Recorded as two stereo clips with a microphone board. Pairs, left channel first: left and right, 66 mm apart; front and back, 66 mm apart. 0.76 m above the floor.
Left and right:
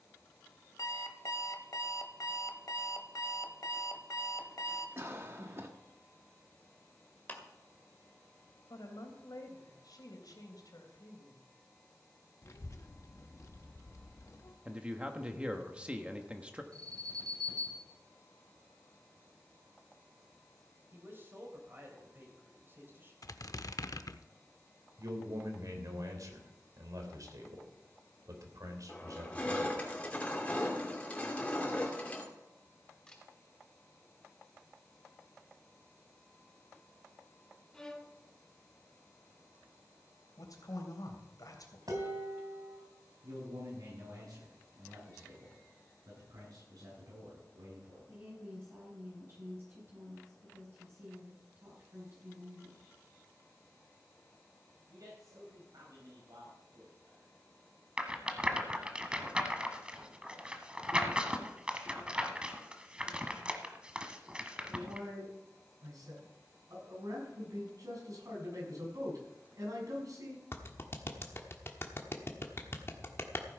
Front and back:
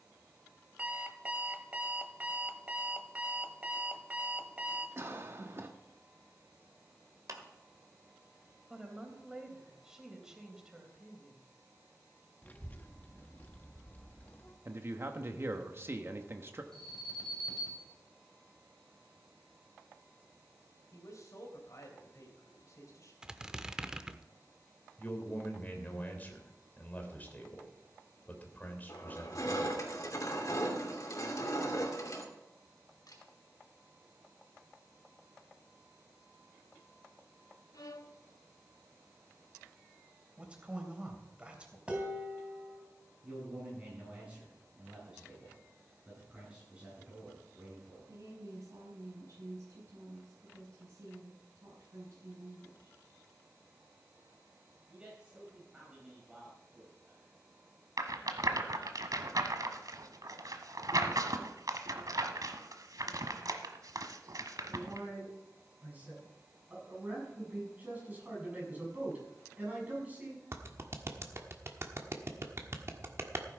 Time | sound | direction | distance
0.8 | an alarm clock | 110° left | 1.3 m
5.0 | a cough | 135° right | 1.1 m
7.3 | a clap | 150° left | 2.0 m
8.7 | a woman speaking | 100° left | 3 m
12.4 | a child speaking | 60° left | 0.6 m
14.7 | a man speaking | 155° right | 1.3 m
16.7 | an alarm | 85° right | 6 m
20.9 | a man speaking | 35° right | 4 m
23.2 | a squeak | 100° left | 0.6 m
25.0 | a man speaking | 65° right | 3 m
28.9 | crushing | 20° left | 3 m
33.1 | a camera shutter | 15° left | 5 m
37.7 | a violin | 10° left | 1.0 m
40.4 | a man speaking | 105° left | 3 m
41.9 | dishes clattering | 110° right | 3 m
43.2 | a man speaking | 110° right | 8 m
48.1 | a woman speaking | 140° right | 5 m
54.9 | a man speaking | 105° right | 4.5 m
58.0 | a rattle | 165° right | 1.3 m
64.7 | a man speaking | 115° right | 7.5 m
70.5 | a clap | 135° left | 1.4 m